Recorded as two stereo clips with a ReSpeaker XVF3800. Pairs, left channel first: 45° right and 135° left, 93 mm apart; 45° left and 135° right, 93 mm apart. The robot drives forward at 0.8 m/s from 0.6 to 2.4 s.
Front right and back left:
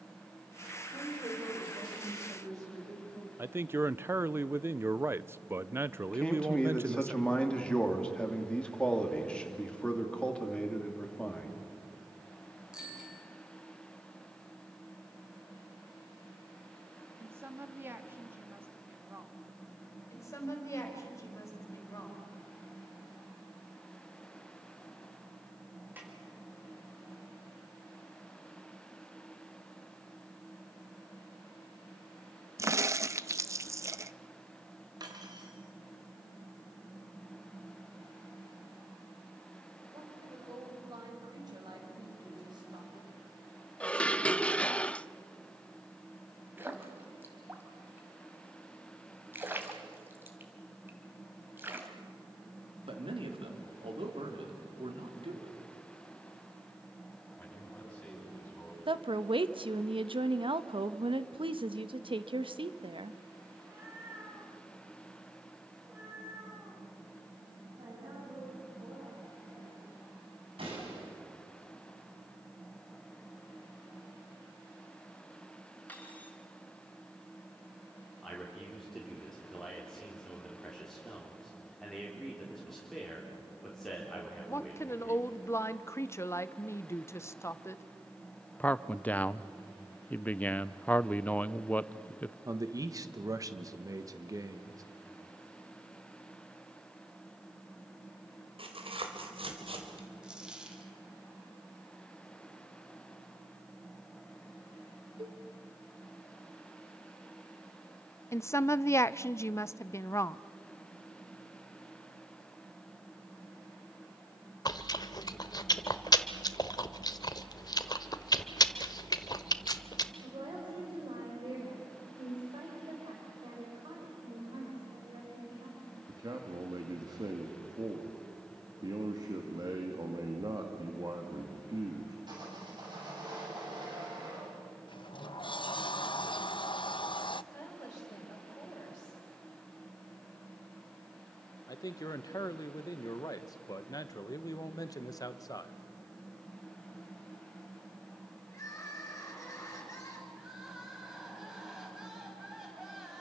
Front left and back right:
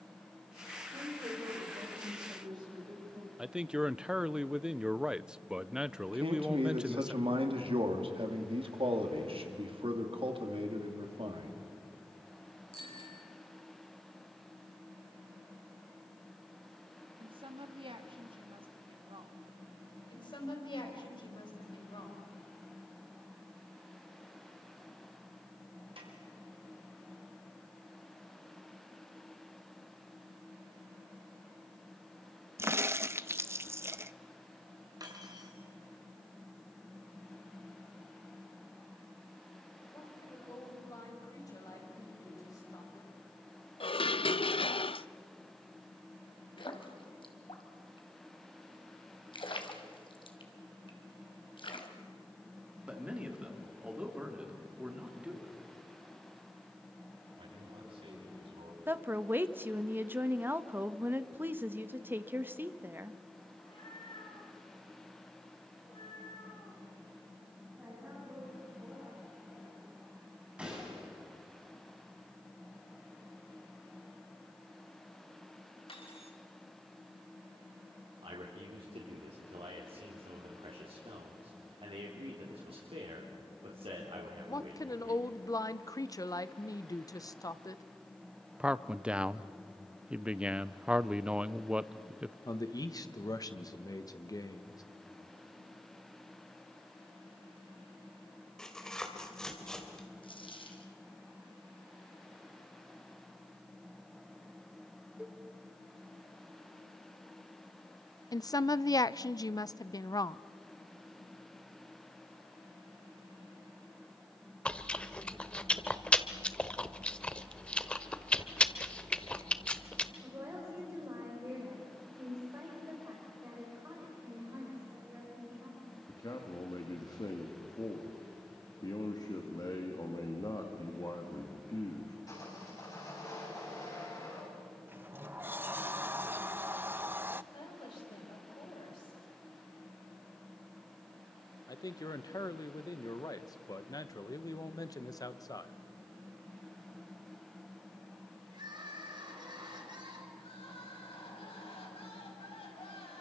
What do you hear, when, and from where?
0.9 s a woman speaking: 170° right, 5.5 m
3.4 s a man speaking: 155° left, 0.5 m
6.1 s a man speaking: 125° right, 3 m
12.7 s a bicycle bell: 55° left, 8 m
17.2 s a woman speaking: 160° right, 2 m
20.1 s a woman speaking: 15° left, 5 m
26.0 s a snare drum: 155° right, 4.5 m
32.6 s a crack: 175° left, 0.6 m
35.0 s cutlery clinking: straight behind, 3.5 m
39.9 s a woman speaking: 95° left, 6.5 m
43.8 s dishes clattering: 30° left, 0.5 m
46.6 s a splash: 70° left, 2.5 m
52.9 s a man speaking: 145° left, 3.5 m
57.4 s a man speaking: 125° right, 9.5 m
58.9 s a woman speaking: 155° left, 1.0 m
63.5 s a cat meowing: 75° left, 6 m
67.7 s a woman speaking: 145° left, 10 m
70.6 s a gunshot: 145° left, 8 m
75.9 s cutlery clinking: 25° left, 3.5 m
78.2 s a man speaking: 130° right, 3.5 m
84.5 s a woman speaking: 5° left, 1.0 m
88.6 s a man speaking: 80° right, 0.6 m
92.5 s a man speaking: 90° left, 1.5 m
98.6 s tearing paper: 130° left, 3.5 m
100.2 s a dropped coin: 55° left, 2.5 m
105.2 s a cowbell: 150° left, 1.3 m
108.3 s a woman speaking: 10° left, 0.6 m
114.7 s chewing: 30° right, 1.1 m
120.2 s a woman speaking: 165° left, 4.5 m
126.1 s a man speaking: 90° left, 2 m
132.3 s sawing: 100° left, 9.5 m
134.9 s a sliding door: 70° right, 0.5 m
137.5 s a woman speaking: 30° left, 5 m
141.7 s a man speaking: straight ahead, 1.1 m
148.5 s crying: 100° right, 5 m
150.3 s crying: 50° left, 6 m